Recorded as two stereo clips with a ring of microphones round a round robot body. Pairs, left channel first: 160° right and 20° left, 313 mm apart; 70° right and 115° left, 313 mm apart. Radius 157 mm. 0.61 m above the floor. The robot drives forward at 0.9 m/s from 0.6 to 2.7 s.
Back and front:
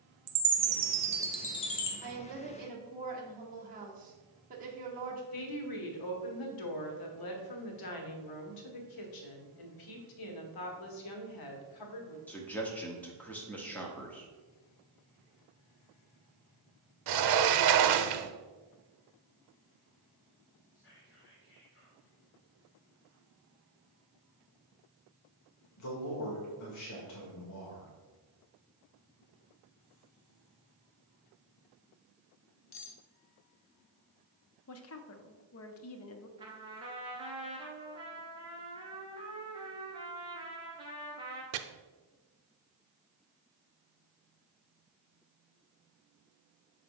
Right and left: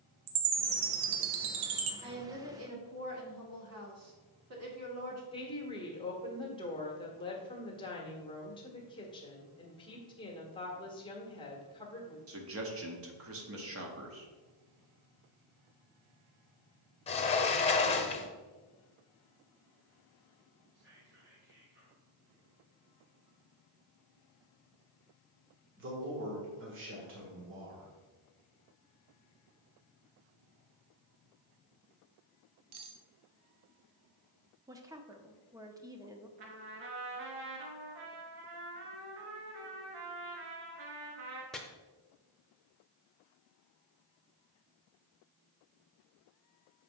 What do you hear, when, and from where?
0.3 s a chime: 55° left, 0.8 m; by 1.9 s 140° left, 1.0 m
2.0 s a woman speaking: 55° left, 1.7 m; by 5.2 s 80° left, 1.5 m
5.3 s a woman speaking: 140° right, 1.4 m
12.3 s a man speaking: 120° left, 1.2 m
17.1 s a sliding door: 5° left, 0.7 m
20.7 s whispering: 160° left, 1.5 m
25.8 s a man speaking: 165° left, 1.8 m
32.7 s cutlery clinking: 155° left, 0.7 m
34.7 s a woman speaking: 170° right, 0.7 m
36.4 s a trumpet: 100° left, 1.5 m
41.5 s chopping: 20° left, 0.6 m